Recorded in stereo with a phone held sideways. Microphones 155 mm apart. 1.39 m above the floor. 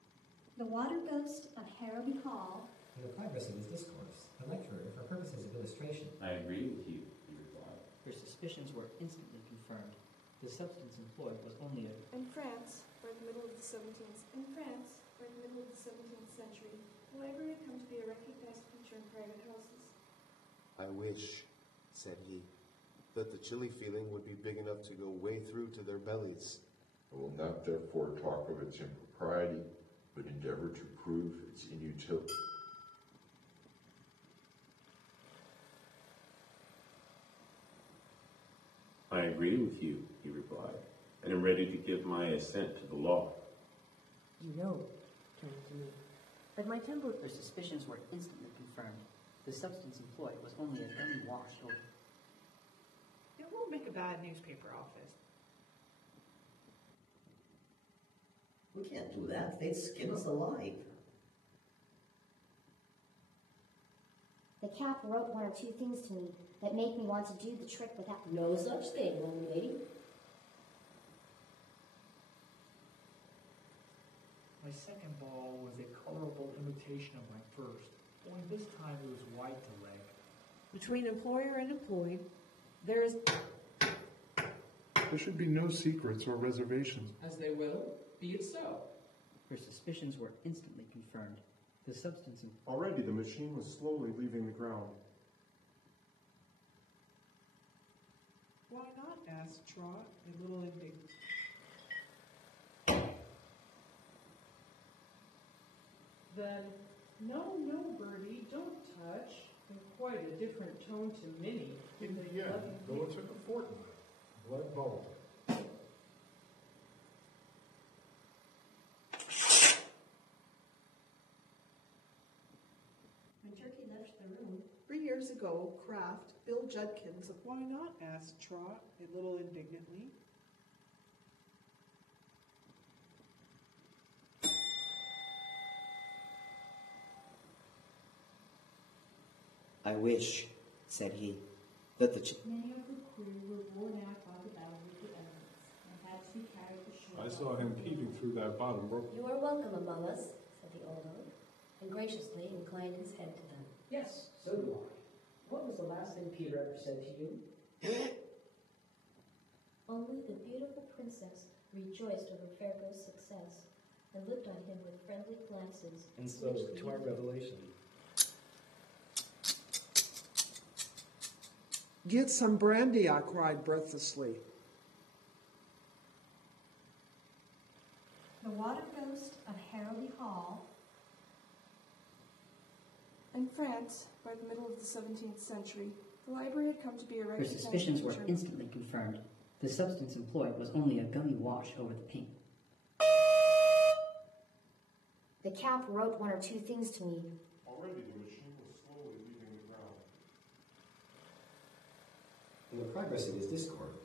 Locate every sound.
0.6 s a woman speaking: 70° right (ahead or behind), 2 m; by 2.7 s 5° right (ahead or behind), 3 m
3.0 s a man speaking: 55° right (ahead or behind), 3.5 m
6.2 s a man speaking: 85° left, 3 m
8.1 s a man speaking: 50° left (ahead or behind), 1.9 m
12.1 s a woman speaking: 15° left (ahead or behind), 1.0 m
14.3 s a woman speaking: 15° left (ahead or behind), 4 m
20.8 s a man speaking: 30° left (ahead or behind), 0.7 m
27.1 s a man speaking: 15° right (ahead or behind), 2.5 m
32.3 s a bell: 65° left (ahead or behind), 2 m
39.1 s a man speaking: 15° right (ahead or behind), 2 m
44.4 s a woman speaking: 20° right (ahead or behind), 0.9 m
47.2 s a man speaking: 30° left (ahead or behind), 1.2 m
50.8 s a clink: 20° left (ahead or behind), 1.9 m
53.4 s a woman speaking: 60° right (ahead or behind), 1.1 m
58.7 s a man speaking: 70° left (ahead or behind), 3.5 m
64.6 s a woman speaking: 40° right (ahead or behind), 0.8 m
68.2 s a woman speaking: 75° left (ahead or behind), 4.5 m
74.6 s a man speaking: 85° right, 2 m
80.7 s a woman speaking: 60° left (ahead or behind), 0.6 m
83.3 s hammering: 45° left (ahead or behind), 2.5 m
85.1 s a man speaking: 75° right (ahead or behind), 0.8 m
87.2 s a woman speaking: 75° left (ahead or behind), 4 m
89.5 s a man speaking: 60° left (ahead or behind), 0.6 m
92.7 s a man speaking: 25° right (ahead or behind), 1.9 m
98.7 s a woman speaking: 70° left (ahead or behind), 1.3 m
101.1 s a clink: 75° left (ahead or behind), 3.5 m
102.9 s a door slam: 55° left (ahead or behind), 0.6 m
106.3 s a woman speaking: 45° left (ahead or behind), 1.6 m
112.0 s a man speaking: 40° right (ahead or behind), 3 m
115.5 s a snare drum: 20° right (ahead or behind), 2 m
119.1 s tearing paper: 55° left (ahead or behind), 0.6 m
123.4 s a woman speaking: 70° left (ahead or behind), 4 m
124.9 s a woman speaking: 80° right, 1.2 m
127.4 s a woman speaking: 55° right (ahead or behind), 0.8 m
134.4 s a bell: 5° right (ahead or behind), 2 m
139.8 s a man speaking: 45° left (ahead or behind), 0.6 m
142.4 s a woman speaking: 35° left (ahead or behind), 4 m
147.1 s a man speaking: 50° right (ahead or behind), 1.3 m
149.1 s a woman speaking: 35° right (ahead or behind), 3 m
153.9 s a man speaking: 70° left (ahead or behind), 3 m
157.8 s a gasp: 45° right (ahead or behind), 1.2 m
159.9 s a woman speaking: 50° left (ahead or behind), 1.5 m
166.2 s a man speaking: centre (ahead or behind), 1.7 m
168.2 s scissors: centre (ahead or behind), 0.6 m
172.1 s a woman speaking: 75° right (ahead or behind), 0.5 m
178.4 s a woman speaking: 10° right (ahead or behind), 3.5 m
183.3 s a woman speaking: 25° left (ahead or behind), 1.0 m
187.4 s a man speaking: 60° left (ahead or behind), 0.8 m
193.0 s an alarm: 10° right (ahead or behind), 1.0 m
195.4 s a woman speaking: 75° right (ahead or behind), 1.3 m
197.7 s a man speaking: 65° left (ahead or behind), 2 m
202.7 s a man speaking: 25° left (ahead or behind), 4 m